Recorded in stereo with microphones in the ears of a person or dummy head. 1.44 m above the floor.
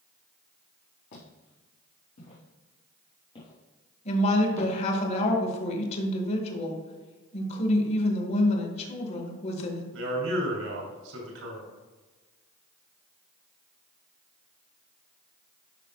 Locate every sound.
1.1 s footsteps: 60° left (ahead or behind), 4 m; by 4.8 s 15° left (ahead or behind), 3.5 m
4.0 s a woman speaking: 40° left (ahead or behind), 2 m
9.9 s a man speaking: 85° right, 3 m